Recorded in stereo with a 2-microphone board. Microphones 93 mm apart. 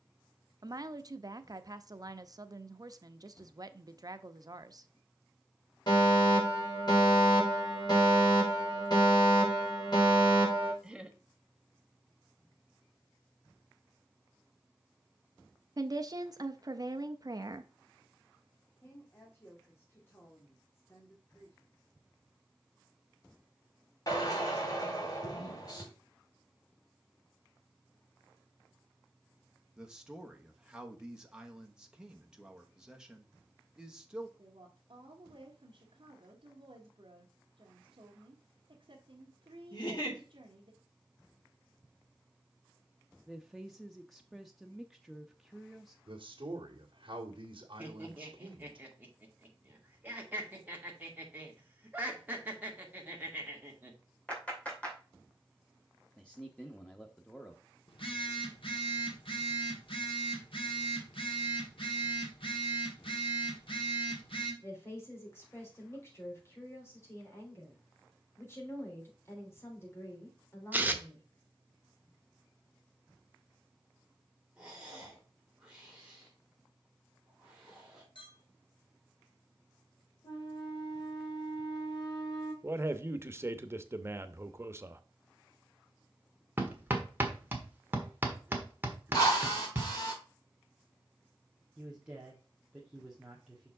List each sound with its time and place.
0.6 s a woman speaking: 40° right (ahead or behind), 0.6 m
5.9 s a fire alarm: 50° left (ahead or behind), 3.5 m
10.8 s laughter: 10° right (ahead or behind), 0.9 m
15.8 s a woman speaking: 40° right (ahead or behind), 0.5 m
18.8 s a woman speaking: 25° left (ahead or behind), 1.8 m
24.1 s a drill: 40° left (ahead or behind), 2 m
29.8 s a man speaking: 10° right (ahead or behind), 1.0 m
34.4 s a woman speaking: 60° right (ahead or behind), 1.5 m
39.7 s a giggle: 50° left (ahead or behind), 2.5 m
43.3 s a woman speaking: centre (ahead or behind), 0.5 m
46.1 s a man speaking: 60° right (ahead or behind), 1.8 m
47.8 s laughter: 20° right (ahead or behind), 2 m
54.3 s a clap: 15° left (ahead or behind), 2.5 m
56.2 s a man speaking: 10° left (ahead or behind), 0.7 m
57.9 s a phone buzzing: 70° left (ahead or behind), 1.7 m
64.6 s a woman speaking: 25° left (ahead or behind), 3 m
70.7 s tearing paper: 20° right (ahead or behind), 0.8 m
74.6 s breathing: 10° right (ahead or behind), 3 m
78.2 s a clink: 60° left (ahead or behind), 3 m
80.2 s a flute: 50° left (ahead or behind), 3.5 m
82.6 s a man speaking: 25° right (ahead or behind), 0.7 m
86.6 s hammering: 20° right (ahead or behind), 1.4 m
89.1 s a drill: 45° left (ahead or behind), 3.5 m
91.8 s a man speaking: 10° right (ahead or behind), 1.4 m